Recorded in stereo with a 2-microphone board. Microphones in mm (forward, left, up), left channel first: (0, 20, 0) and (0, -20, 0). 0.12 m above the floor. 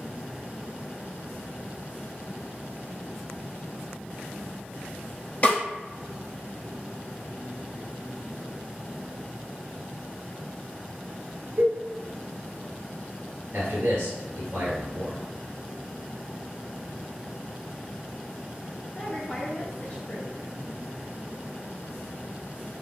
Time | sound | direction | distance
5.4 | a snare drum | 30° left (ahead or behind) | 1.3 m
11.6 | a cowbell | 55° right (ahead or behind) | 0.8 m
13.5 | a man speaking | 40° right (ahead or behind) | 1.5 m
18.9 | a woman speaking | 25° left (ahead or behind) | 1.8 m